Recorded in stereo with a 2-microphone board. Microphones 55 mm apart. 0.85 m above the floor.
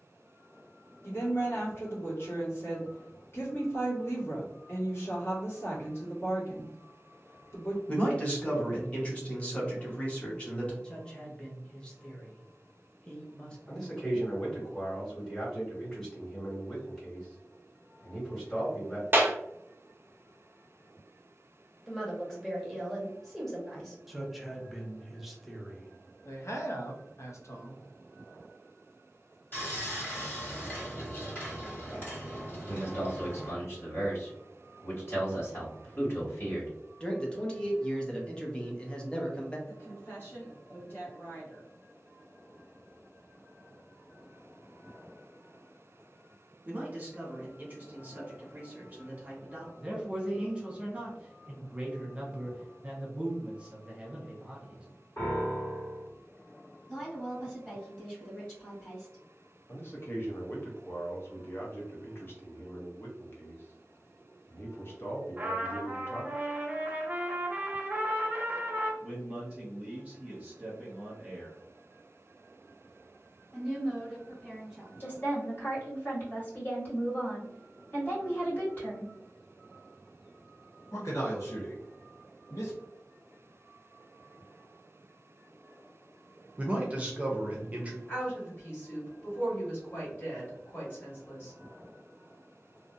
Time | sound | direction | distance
1.0 | a woman speaking | 50° left (ahead or behind) | 1.3 m
7.9 | a man speaking | 25° left (ahead or behind) | 1.1 m
10.8 | a man speaking | 15° left (ahead or behind) | 0.7 m
13.7 | a man speaking | 10° left (ahead or behind) | 1.3 m
19.1 | a clap | 40° right (ahead or behind) | 0.7 m
21.9 | a woman speaking | 10° left (ahead or behind) | 1.0 m
24.1 | a man speaking | 5° right (ahead or behind) | 0.6 m
26.2 | a man speaking | 60° left (ahead or behind) | 0.6 m
29.5 | sawing | 40° left (ahead or behind) | 1.8 m
32.7 | a man speaking | 50° left (ahead or behind) | 1.6 m
37.0 | a man speaking | 15° left (ahead or behind) | 0.5 m
39.7 | a woman speaking | 45° left (ahead or behind) | 1.1 m
46.6 | a man speaking | 30° right (ahead or behind) | 1.1 m
49.8 | a man speaking | 15° right (ahead or behind) | 0.9 m
55.2 | a piano | 50° left (ahead or behind) | 1.5 m
56.9 | a woman speaking | 15° left (ahead or behind) | 1.7 m
59.7 | a man speaking | 45° left (ahead or behind) | 0.8 m
65.4 | a trumpet | 30° right (ahead or behind) | 0.6 m
69.0 | a man speaking | 15° right (ahead or behind) | 1.1 m
73.5 | a woman speaking | 5° right (ahead or behind) | 0.6 m
75.0 | a woman speaking | 40° left (ahead or behind) | 1.6 m
80.9 | a man speaking | 70° left (ahead or behind) | 1.1 m
86.6 | a man speaking | 25° right (ahead or behind) | 0.6 m
88.1 | a woman speaking | 35° left (ahead or behind) | 1.4 m